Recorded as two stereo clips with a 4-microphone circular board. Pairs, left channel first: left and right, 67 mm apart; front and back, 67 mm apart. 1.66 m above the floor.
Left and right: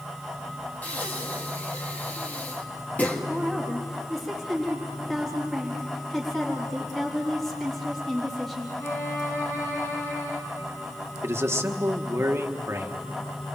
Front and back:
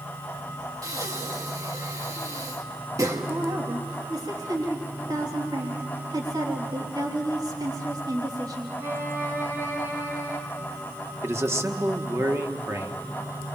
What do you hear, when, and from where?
0.8 s breathing: 155° left, 2.0 m
3.3 s a woman speaking: straight behind, 3.5 m
8.8 s a violin: 130° left, 9 m
11.2 s a man speaking: 135° right, 1.6 m